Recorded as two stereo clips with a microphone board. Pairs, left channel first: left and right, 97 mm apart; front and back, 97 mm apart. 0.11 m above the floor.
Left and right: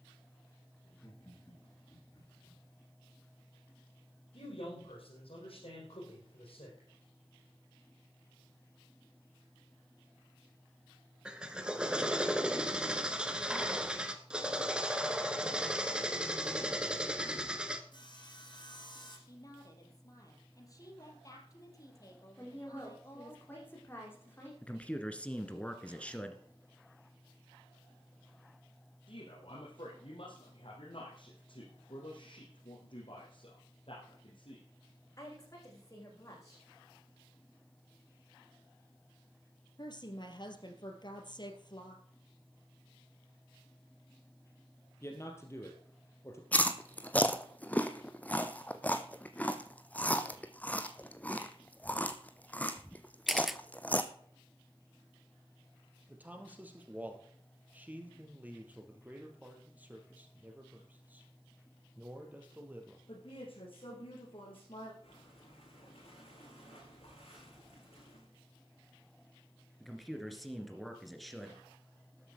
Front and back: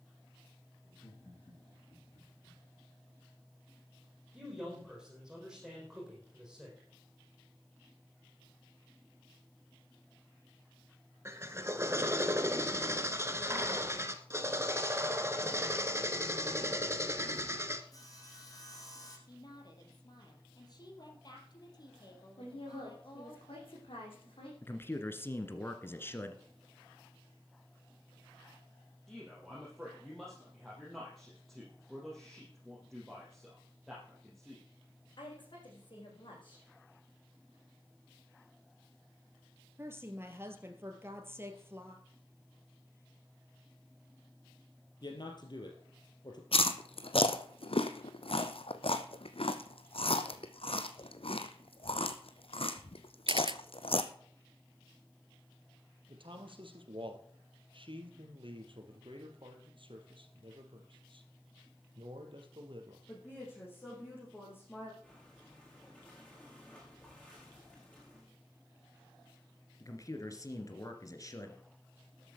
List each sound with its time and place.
0.8 s laughter: 30° left, 7 m
4.3 s a man speaking: 100° left, 5.5 m
11.2 s a drill: 160° right, 1.1 m
17.9 s sawing: 50° left, 5.5 m
19.3 s a woman speaking: 40° left, 4 m
22.4 s a woman speaking: 20° left, 6.5 m
24.6 s a man speaking: 25° left, 1.4 m
29.1 s a man speaking: 90° left, 3.5 m
35.2 s a woman speaking: 35° left, 8.5 m
39.8 s a woman speaking: 120° left, 2 m
45.0 s a man speaking: 30° left, 2 m
46.5 s chewing: 15° left, 1.1 m
53.3 s a camera shutter: straight behind, 0.6 m
56.1 s a man speaking: 165° right, 3 m
63.1 s a woman speaking: 70° left, 5 m
65.0 s breathing: 80° left, 7.5 m
69.8 s a man speaking: straight ahead, 2 m